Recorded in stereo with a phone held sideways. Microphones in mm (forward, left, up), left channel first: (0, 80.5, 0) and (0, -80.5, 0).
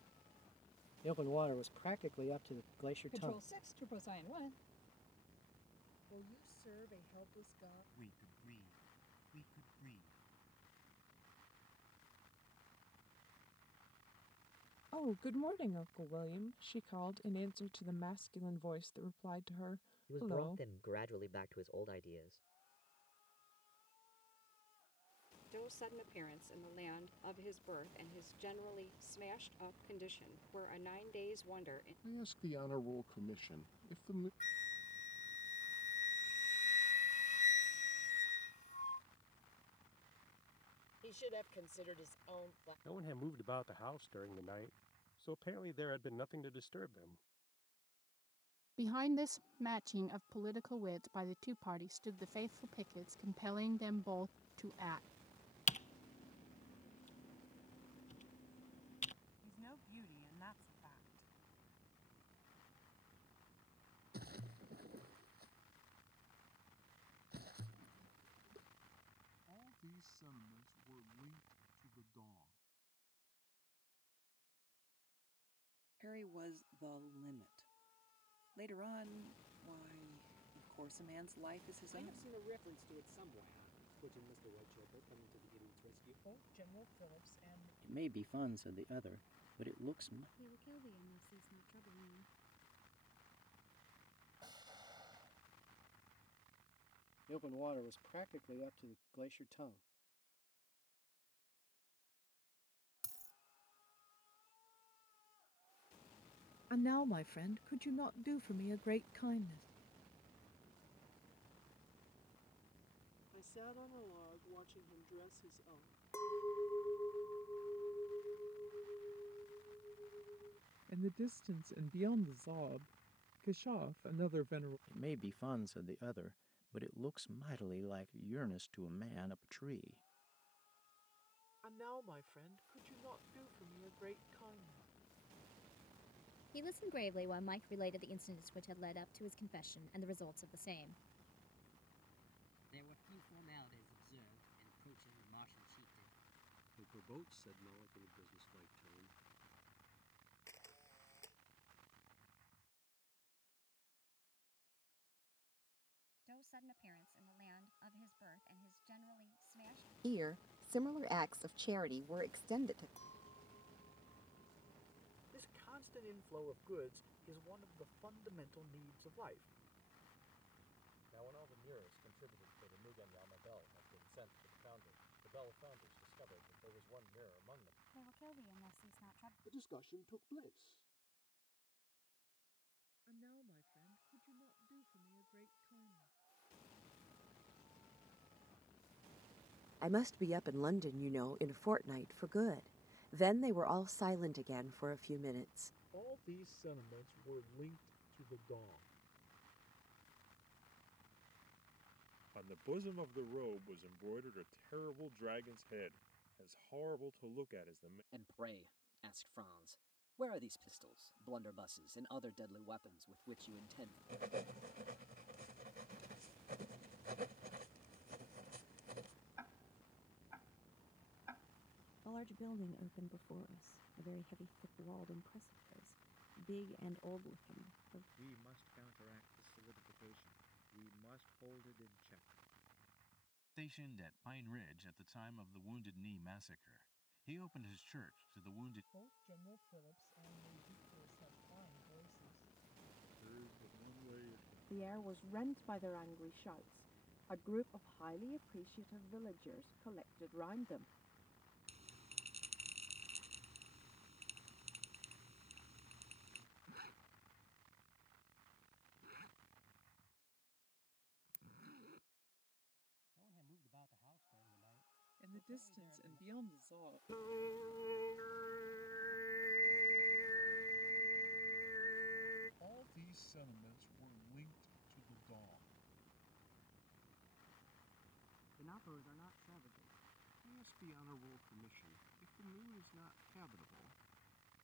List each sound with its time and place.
1.0 s a man speaking: 40° left (ahead or behind)
3.1 s a woman speaking: 50° left (ahead or behind)
6.1 s a woman speaking: 85° left
7.9 s a man speaking: 55° left (ahead or behind)
14.9 s a woman speaking: 35° left (ahead or behind)
20.1 s a man speaking: 85° left
25.5 s a woman speaking: 55° left (ahead or behind)
32.0 s a man speaking: 30° left (ahead or behind)
34.4 s a flute: 55° left (ahead or behind)
41.0 s a woman speaking: 50° left (ahead or behind)
42.9 s a man speaking: 30° left (ahead or behind)
48.8 s a woman speaking: 20° right (ahead or behind)
55.7 s typing on a keyboard: 50° left (ahead or behind)
59.4 s a woman speaking: 15° left (ahead or behind)
64.1 s a splash: 80° right
69.5 s a man speaking: 20° right (ahead or behind)
76.0 s a woman speaking: 70° right (ahead or behind)
81.9 s a man speaking: 60° right (ahead or behind)
86.2 s a woman speaking: 60° left (ahead or behind)
87.8 s a man speaking: 65° right (ahead or behind)
90.4 s a woman speaking: 65° left (ahead or behind)
94.4 s an explosion: 25° right (ahead or behind)
97.3 s a man speaking: 45° left (ahead or behind)
103.0 s a dropped coin: 25° right (ahead or behind)
106.7 s a woman speaking: 75° left (ahead or behind)
113.3 s a woman speaking: 50° left (ahead or behind)
116.1 s a clink: 15° left (ahead or behind)
120.9 s a woman speaking: 80° right
124.9 s a man speaking: centre (ahead or behind)
131.6 s a woman speaking: 5° right (ahead or behind)
136.5 s a woman speaking: 65° left (ahead or behind)
142.7 s a man speaking: 80° left
146.8 s a man speaking: centre (ahead or behind)
150.5 s a camera shutter: 15° left (ahead or behind)
156.3 s a woman speaking: 80° right
160.0 s a woman speaking: 30° right (ahead or behind)
163.0 s a clink: 45° left (ahead or behind)
165.3 s a man speaking: 15° right (ahead or behind)
171.1 s a man speaking: 35° right (ahead or behind)
177.9 s a woman speaking: 15° left (ahead or behind)
179.4 s a man speaking: 35° left (ahead or behind)
183.1 s a woman speaking: 90° right
189.8 s a woman speaking: 20° right (ahead or behind)
195.9 s a man speaking: 75° left (ahead or behind)
202.3 s a man speaking: 65° right (ahead or behind)
208.1 s a man speaking: 30° right (ahead or behind)
214.1 s writing: 65° right (ahead or behind)
219.4 s ticking: 20° right (ahead or behind)
222.1 s a woman speaking: 40° left (ahead or behind)
228.2 s a man speaking: 10° right (ahead or behind)
233.6 s a man speaking: 5° right (ahead or behind)
238.9 s a woman speaking: 45° left (ahead or behind)
243.2 s a man speaking: 85° right
244.7 s a woman speaking: 15° left (ahead or behind)
251.7 s a bell: 45° right (ahead or behind)
256.7 s a zipper: 85° right
261.3 s a ringtone: 85° right
263.2 s a man speaking: 45° right (ahead or behind)
265.2 s a woman speaking: 70° right (ahead or behind)
267.1 s singing: 25° left (ahead or behind)
272.6 s a man speaking: 80° left
278.6 s a man speaking: 5° left (ahead or behind)
280.4 s a man speaking: 10° right (ahead or behind)